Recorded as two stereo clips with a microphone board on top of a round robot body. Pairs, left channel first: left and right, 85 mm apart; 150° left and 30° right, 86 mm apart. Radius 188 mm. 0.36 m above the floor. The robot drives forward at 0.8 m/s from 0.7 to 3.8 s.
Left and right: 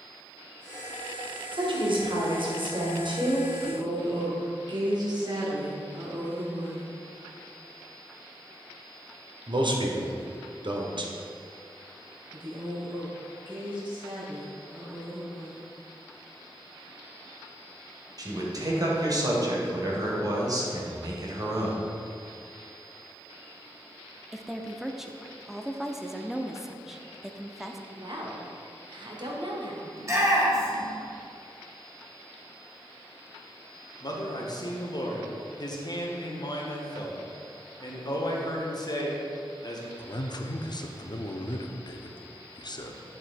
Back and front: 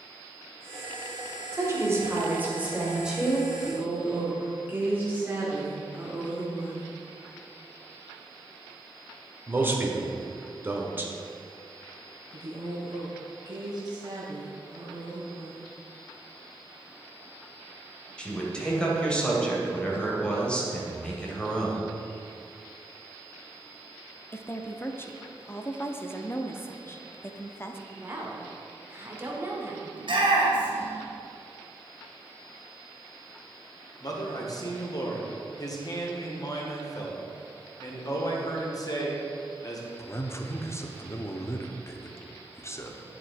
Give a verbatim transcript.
Such these pirates would stand too. The old oak gazed sadly out over the wood. Most people don't. The old oak gazed sadly out over the wood. She would take up your subject, whatever it was, and make it her own. If there be virtue, all the vices are known as such. They confess. Well, I don't know them. Ass! Mother, I've seen the Lord, his hand in mine I felt. And oh, I heard him say, as Glenford is a little little, David, he said.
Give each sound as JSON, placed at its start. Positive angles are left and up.
{"t": 1.5, "sound": "a woman speaking", "azimuth_deg": -80, "distance_m": 2.5}
{"t": 3.5, "sound": "a woman speaking", "azimuth_deg": -90, "distance_m": 2.0}
{"t": 9.5, "sound": "a man speaking", "azimuth_deg": -95, "distance_m": 1.7}
{"t": 12.3, "sound": "a woman speaking", "azimuth_deg": -70, "distance_m": 3.0}
{"t": 18.2, "sound": "a man speaking", "azimuth_deg": -130, "distance_m": 2.5}
{"t": 24.3, "sound": "a woman speaking", "azimuth_deg": -175, "distance_m": 1.0}
{"t": 27.9, "sound": "a woman speaking", "azimuth_deg": -90, "distance_m": 2.0}
{"t": 30.0, "sound": "a shout", "azimuth_deg": -35, "distance_m": 3.0}
{"t": 34.0, "sound": "a man speaking", "azimuth_deg": 115, "distance_m": 2.0}
{"t": 40.0, "sound": "a man speaking", "azimuth_deg": 100, "distance_m": 1.1}